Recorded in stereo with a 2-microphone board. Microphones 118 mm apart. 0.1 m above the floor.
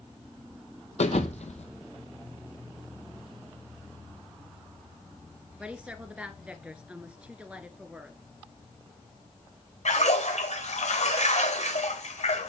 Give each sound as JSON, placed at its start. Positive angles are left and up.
{"t": 1.0, "sound": "a thud", "side_deg": 70, "distance_m": 1.0}
{"t": 5.6, "sound": "a woman speaking", "side_deg": -10, "distance_m": 1.3}
{"t": 9.8, "sound": "a splash", "side_deg": 70, "distance_m": 1.5}